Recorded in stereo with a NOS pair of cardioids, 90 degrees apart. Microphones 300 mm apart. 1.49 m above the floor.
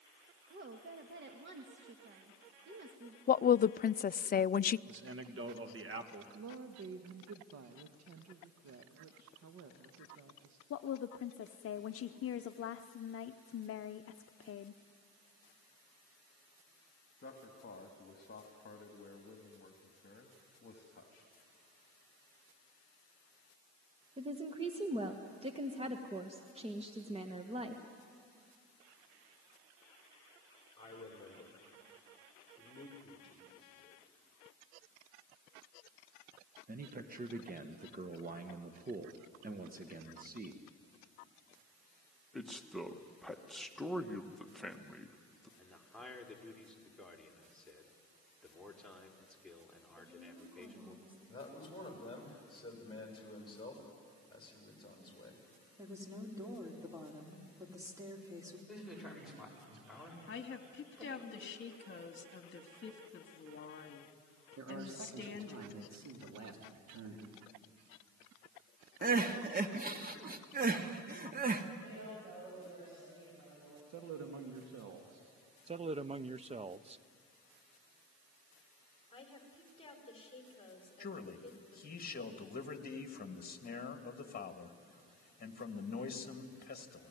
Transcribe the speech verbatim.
What will the princess say when she... This anecdote of the apple. What will the princess say when she hears of last night's merry escapade? Doctor Carr, who was soft-hearted where women were concerned, was touched. With his increasing wealth, Dickens had, of course, changed his manner of life. I remember the new creatures. Then he pictured again the girl lying in the pool, and once again the sea. It's the pet story of the family. And the higher the duties of the guardian, I said, the more time and skill and art and application will be. That was one of them, said the man to himself, as he went on his way. There was no door at the bottom, but the staircase was... This is the charming spot, Miss Power. I have picked out the shakos of the fifth of July. There are standing. That seem to last eternity. Settle it among yourselves. Settle it among yourselves. I have picked out the shakos. Surely he shall deliver thee from the snare of the fowler and from the noisome pestilence.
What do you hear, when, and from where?
0.5 s a woman speaking: 35° right, 1.9 m
3.3 s a woman speaking: 30° left, 0.5 m
4.9 s a man speaking: 45° right, 2.5 m
6.3 s a woman speaking: 60° right, 1.5 m
10.7 s a woman speaking: 50° left, 0.7 m
17.2 s a man speaking: 35° left, 2.5 m
24.2 s a woman speaking: 20° right, 1.5 m
30.8 s a man speaking: 20° left, 3.5 m
36.7 s a man speaking: 30° right, 1.5 m
42.4 s a man speaking: straight ahead, 1.5 m
45.6 s a man speaking: 5° left, 3.5 m
50.0 s a woman speaking: 15° right, 7.5 m
51.3 s a man speaking: 15° left, 7.5 m
55.8 s a woman speaking: 10° right, 4 m
58.7 s a man speaking: straight ahead, 7 m
60.3 s a woman speaking: 40° left, 2.5 m
64.6 s a man speaking: 65° right, 3.5 m
69.0 s crying: 30° right, 1.7 m
71.8 s a woman speaking: 70° right, 8 m
73.9 s a man speaking: 70° right, 2 m
75.7 s a man speaking: 20° right, 0.8 m
79.1 s a woman speaking: 20° left, 5 m
81.0 s a man speaking: 30° left, 2.5 m